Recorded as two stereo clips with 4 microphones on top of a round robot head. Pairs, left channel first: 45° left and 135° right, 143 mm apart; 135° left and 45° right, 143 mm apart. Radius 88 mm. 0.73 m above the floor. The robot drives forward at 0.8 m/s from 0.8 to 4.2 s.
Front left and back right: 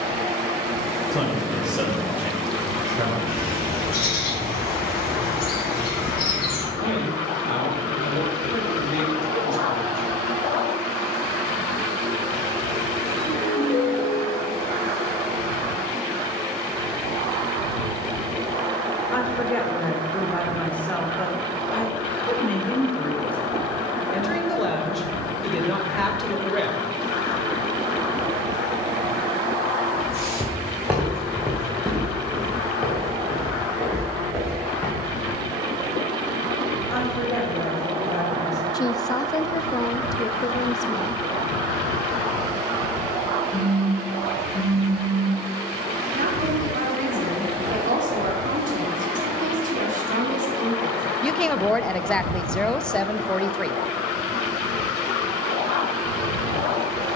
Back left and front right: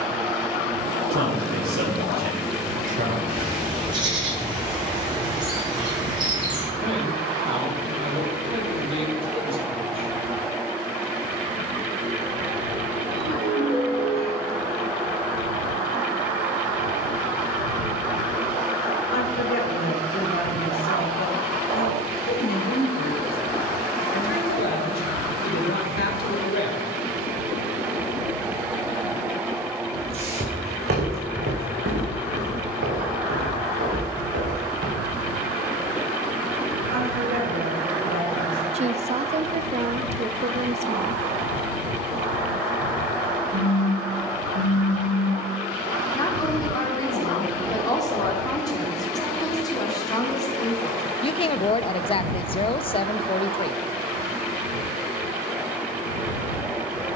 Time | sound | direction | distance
1.1 | a man speaking | 45° right | 3.5 m
3.3 | a bird | 15° left | 5.5 m
6.8 | a man speaking | 10° left | 3.5 m
13.1 | a ringtone | 50° right | 6 m
19.1 | a woman speaking | 125° left | 2 m
24.1 | a woman speaking | 130° left | 2.5 m
30.0 | footsteps | 65° right | 3.5 m
36.9 | a woman speaking | 25° right | 3.5 m
38.7 | a woman speaking | 15° right | 0.6 m
43.5 | a phone buzzing | 35° right | 2.5 m
46.1 | a woman speaking | 160° right | 2.5 m
51.2 | a woman speaking | 125° left | 0.5 m